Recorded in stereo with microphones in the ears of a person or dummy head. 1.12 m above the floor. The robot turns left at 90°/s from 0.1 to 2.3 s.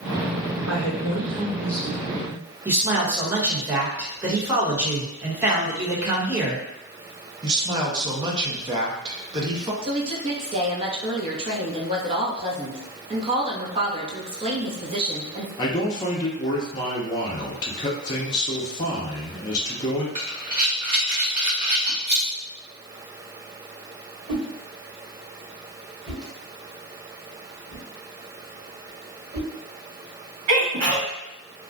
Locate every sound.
0.7 s a woman speaking: 100° left, 1.6 m; by 2.5 s 45° right, 1.6 m
2.6 s a man speaking: 10° right (ahead or behind), 1.1 m
7.4 s a man speaking: 20° right (ahead or behind), 0.8 m
9.8 s a woman speaking: 30° right (ahead or behind), 1.1 m
15.6 s a man speaking: 25° left (ahead or behind), 0.7 m
20.1 s breathing: 25° right (ahead or behind), 0.6 m
24.3 s a whoosh: 35° right (ahead or behind), 1.7 m
30.5 s a sneeze: 75° right (ahead or behind), 1.5 m